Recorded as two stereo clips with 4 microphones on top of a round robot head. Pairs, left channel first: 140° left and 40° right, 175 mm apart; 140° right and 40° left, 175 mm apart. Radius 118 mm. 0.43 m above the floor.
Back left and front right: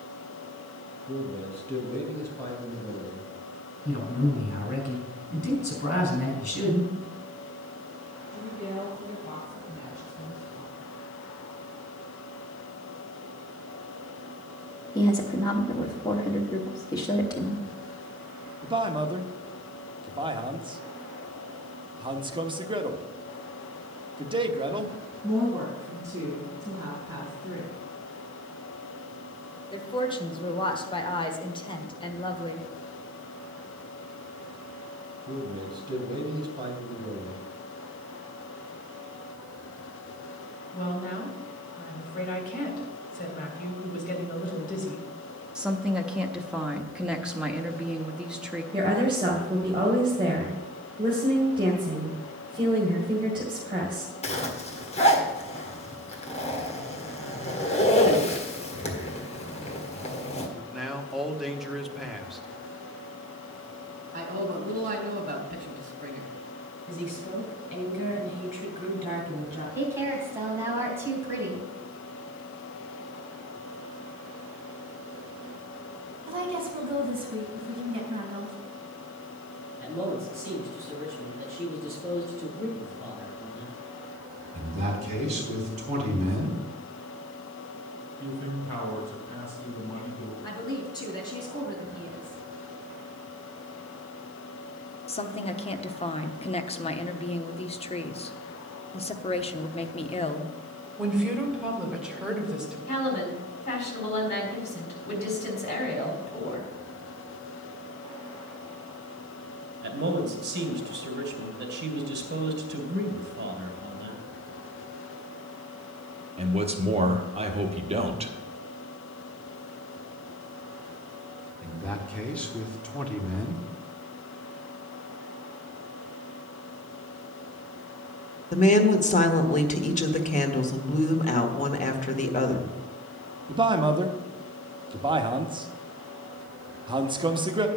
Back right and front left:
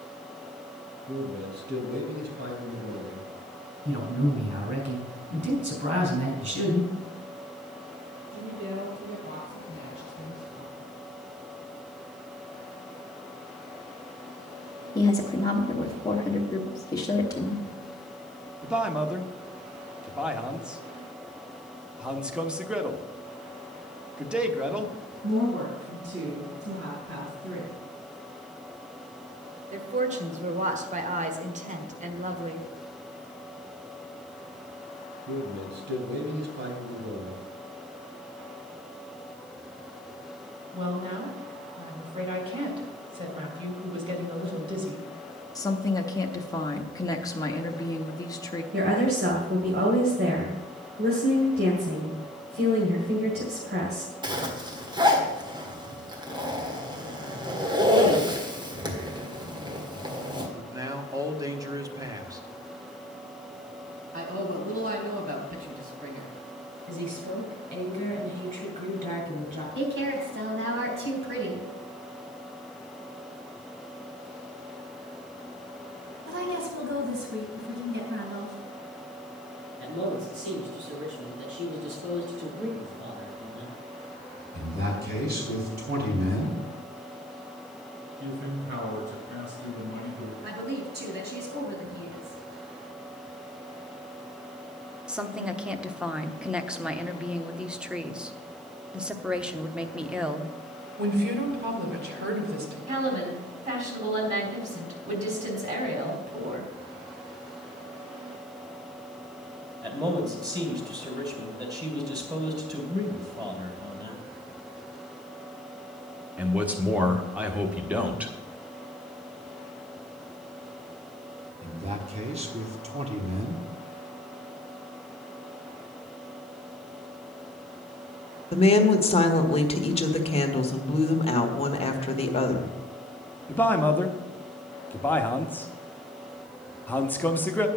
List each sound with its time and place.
1.1 s a man speaking: 55° left, 3 m; by 3.3 s 65° left, 4.5 m
3.9 s a man speaking: 90° left, 5.5 m
8.3 s a woman speaking: 85° left, 6 m
14.9 s a woman speaking: straight behind, 1.4 m
18.6 s a man speaking: 35° right, 1.2 m
25.2 s a woman speaking: 30° left, 4 m
29.7 s a woman speaking: 80° left, 1.6 m
35.3 s a man speaking: 25° left, 3 m
40.7 s a woman speaking: 100° left, 3 m
45.5 s a woman speaking: 115° right, 1.1 m
48.7 s a woman speaking: 20° left, 2 m
54.2 s a zipper: 100° left, 1.8 m
60.6 s a man speaking: 45° left, 1.3 m
64.1 s a man speaking: straight ahead, 3 m
66.9 s a woman speaking: 85° left, 6.5 m
69.8 s a woman speaking: 35° left, 4 m
76.3 s a woman speaking: 20° left, 3.5 m
79.8 s a man speaking: 50° left, 6.5 m
84.5 s a man speaking: 15° left, 4 m
88.2 s a man speaking: 65° left, 4.5 m
90.4 s a woman speaking: 70° left, 5 m
95.1 s a woman speaking: 120° left, 1.0 m
101.0 s a woman speaking: 45° left, 3 m
102.9 s a woman speaking: 90° left, 4.5 m
109.8 s a man speaking: 25° right, 3 m
116.4 s a man speaking: 35° right, 1.5 m
121.6 s a man speaking: 60° left, 1.6 m
128.5 s a woman speaking: 175° left, 1.4 m
133.5 s a man speaking: 70° right, 1.0 m